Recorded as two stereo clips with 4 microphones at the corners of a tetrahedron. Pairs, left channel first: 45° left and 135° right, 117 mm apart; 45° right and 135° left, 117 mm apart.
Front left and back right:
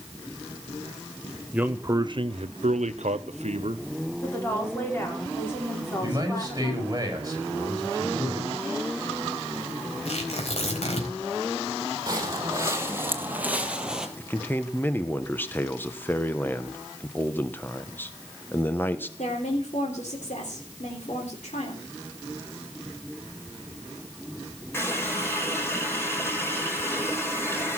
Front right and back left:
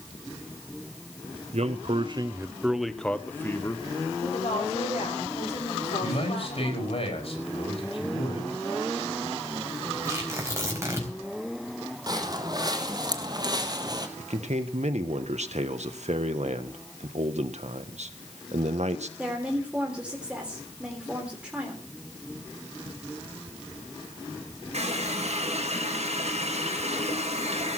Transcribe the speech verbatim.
Young Pershing had early caught the fever. You might have stayed away, I suppose. It contained many wondrous tales of fairyland in olden times, and the knights. There are many forms of success, many forms of triumph.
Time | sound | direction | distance
1.5 | a man speaking | 145° left | 0.8 m
4.2 | a woman speaking | 25° right | 5 m
6.0 | a man speaking | 75° right | 6 m
10.1 | tearing paper | 70° left | 4 m
12.1 | footsteps | 175° left | 2 m
14.2 | a man speaking | 120° left | 1.3 m
19.2 | a woman speaking | 55° left | 3.5 m
24.7 | a running tap | 115° left | 5 m